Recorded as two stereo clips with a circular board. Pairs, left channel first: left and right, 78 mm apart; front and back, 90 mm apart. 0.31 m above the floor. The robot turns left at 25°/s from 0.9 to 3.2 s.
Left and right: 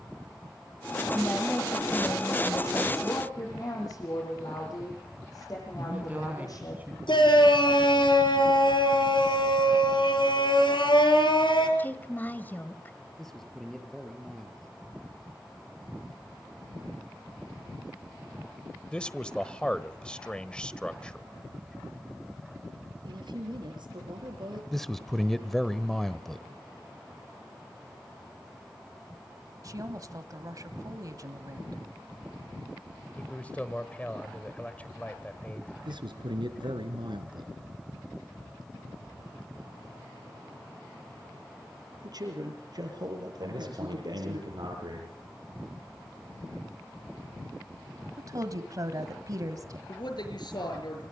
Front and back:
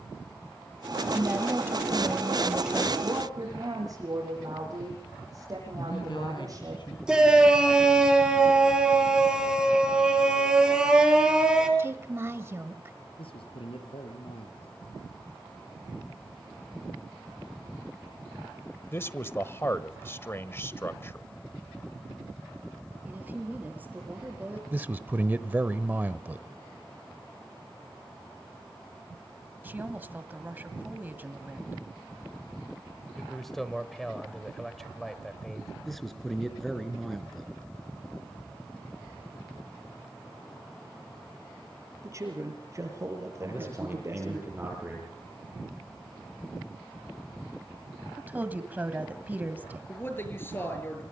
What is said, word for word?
And then we'll check the name and the trace. Walk your hands here loudly, stepping out of the rocket ship. Take my yoke. This was putting it very mild. This was the heart of the strange structure. In a few minutes, the water bullet... This was putting it very mildly. She almost felt the rush of foliage in the wind. He grew still more pale under the electric light that bathed. This was putting it very mildly. The children shall hold up their hands with the best of could not agree. Who told you, Clodagh, that Peter's dead? The wood that you saw in your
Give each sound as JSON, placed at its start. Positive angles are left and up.
{"t": 1.1, "sound": "a woman speaking", "azimuth_deg": 140, "distance_m": 1.2}
{"t": 3.0, "sound": "a woman speaking", "azimuth_deg": 135, "distance_m": 10.0}
{"t": 5.8, "sound": "a woman speaking", "azimuth_deg": -25, "distance_m": 3.0}
{"t": 7.1, "sound": "a shout", "azimuth_deg": 100, "distance_m": 7.0}
{"t": 11.8, "sound": "a woman speaking", "azimuth_deg": 140, "distance_m": 1.8}
{"t": 13.2, "sound": "a man speaking", "azimuth_deg": 5, "distance_m": 5.0}
{"t": 18.9, "sound": "a man speaking", "azimuth_deg": 25, "distance_m": 1.0}
{"t": 23.1, "sound": "a woman speaking", "azimuth_deg": -110, "distance_m": 7.0}
{"t": 24.7, "sound": "a man speaking", "azimuth_deg": 165, "distance_m": 0.9}
{"t": 29.6, "sound": "a woman speaking", "azimuth_deg": -115, "distance_m": 1.6}
{"t": 33.2, "sound": "a man speaking", "azimuth_deg": 80, "distance_m": 1.4}
{"t": 35.9, "sound": "a man speaking", "azimuth_deg": -90, "distance_m": 3.5}
{"t": 42.0, "sound": "a man speaking", "azimuth_deg": -125, "distance_m": 7.0}
{"t": 43.4, "sound": "a man speaking", "azimuth_deg": -115, "distance_m": 7.0}
{"t": 48.2, "sound": "a woman speaking", "azimuth_deg": -115, "distance_m": 1.4}
{"t": 49.9, "sound": "a man speaking", "azimuth_deg": 65, "distance_m": 6.5}